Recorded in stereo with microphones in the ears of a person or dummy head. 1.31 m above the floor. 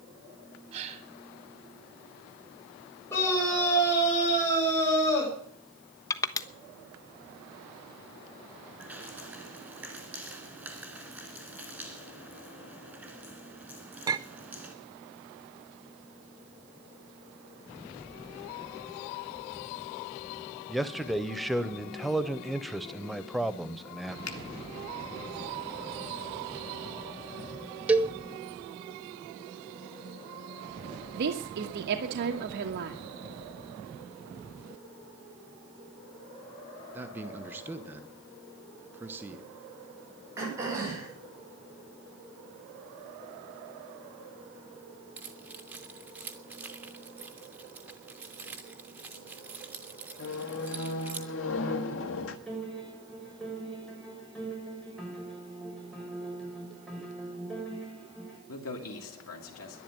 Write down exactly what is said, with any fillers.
Yesterday, you showed an intelligent interest in my problems and asked. This is the epitome of her life. That being understood, then, proceed. We'll go east, Vern suggested.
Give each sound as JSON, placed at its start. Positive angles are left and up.
{"t": 0.7, "sound": "a gasp", "side_deg": -35, "distance_m": 2.0}
{"t": 3.1, "sound": "a scream", "side_deg": 20, "distance_m": 5.5}
{"t": 6.1, "sound": "crushing", "side_deg": 20, "distance_m": 0.8}
{"t": 8.8, "sound": "dripping", "side_deg": -5, "distance_m": 1.3}
{"t": 14.1, "sound": "a clink", "side_deg": -20, "distance_m": 0.5}
{"t": 20.7, "sound": "a man speaking", "side_deg": 0, "distance_m": 0.6}
{"t": 24.3, "sound": "a finger snap", "side_deg": 70, "distance_m": 1.2}
{"t": 27.9, "sound": "a cowbell", "side_deg": -5, "distance_m": 0.8}
{"t": 31.1, "sound": "a woman speaking", "side_deg": -55, "distance_m": 1.3}
{"t": 36.9, "sound": "a man speaking", "side_deg": -5, "distance_m": 1.2}
{"t": 40.4, "sound": "throat clearing", "side_deg": -15, "distance_m": 7.5}
{"t": 45.2, "sound": "keys jangling", "side_deg": -10, "distance_m": 0.5}
{"t": 50.2, "sound": "a squeak", "side_deg": 75, "distance_m": 1.2}
{"t": 52.5, "sound": "a piano", "side_deg": 10, "distance_m": 6.0}
{"t": 58.5, "sound": "a man speaking", "side_deg": 90, "distance_m": 2.0}